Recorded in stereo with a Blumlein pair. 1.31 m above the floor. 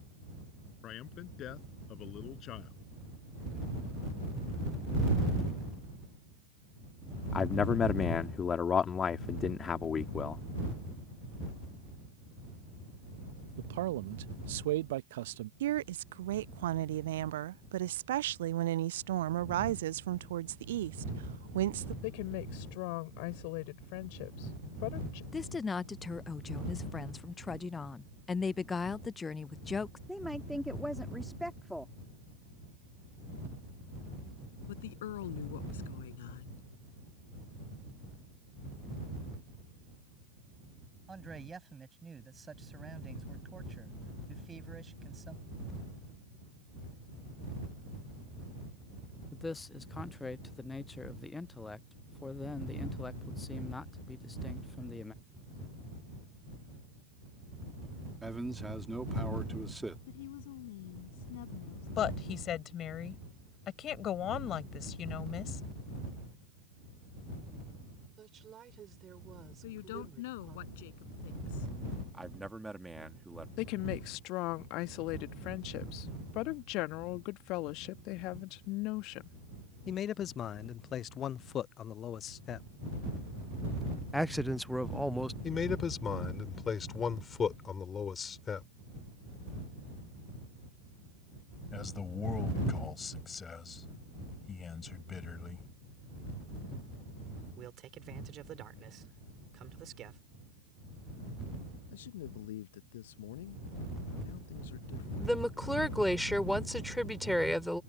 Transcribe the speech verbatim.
Triumphant death of a little child. I've never met a man who led a rotten life and didn't have a weak will. The Parliament, swayed by custom. Here is great quantity of amber, but especially when any storm arises from towards the east, whence the they can make strong, isolated friendships. This did not deter Ojo and his friends from trudging on, and they beguiled the journey with jokes. They might think it wasn't respectful. But the Earl knew what was going on. Andrei Yefimych knew that such surroundings were torture to feverish consumption. This is contrary to the nature of the intellect, for then the intellect would seem not to be distinct from the imagination. Evans has no power to assist. But he was only snub-nosed. But, he said to Mary, I can't go on like this, you know, miss. Such light as there was. So you don't know what Jacob thinks. I've never met a man who let... They can make strong, isolated friendships, but of general good fellowship they haven't a notion. He made up his mind and placed one foot on the lowest step. Accidents were of almost... He made up his mind and placed one foot on the lowest step. As the world calls success, he answered bitterly. We'll take advantage of the darkness. Come to the skiff. I shouldn't have believed it this morning. Now things are different. The McClure Glacier, once a tributary of the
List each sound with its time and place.
0.8 s a man speaking: 35° left
7.3 s a man speaking: 20° left
13.6 s a man speaking: 55° right
15.6 s a woman speaking: 60° right
22.0 s a woman speaking: 45° left
25.3 s a woman speaking: 15° left
30.1 s a woman speaking: straight ahead
34.7 s a woman speaking: 55° left
41.1 s a man speaking: 15° right
49.3 s a man speaking: 10° left
58.2 s a man speaking: 5° right
60.1 s a woman speaking: 50° left
62.0 s a woman speaking: 30° left
68.2 s a woman speaking: 25° right
69.6 s a woman speaking: 50° left
72.1 s a man speaking: 5° right
73.6 s a woman speaking: 40° left
79.9 s a man speaking: 30° left
84.1 s a man speaking: straight ahead
85.4 s a man speaking: 20° left
91.7 s a man speaking: 20° left
97.6 s a man speaking: 30° right
101.9 s a man speaking: 55° left
105.2 s a woman speaking: 5° left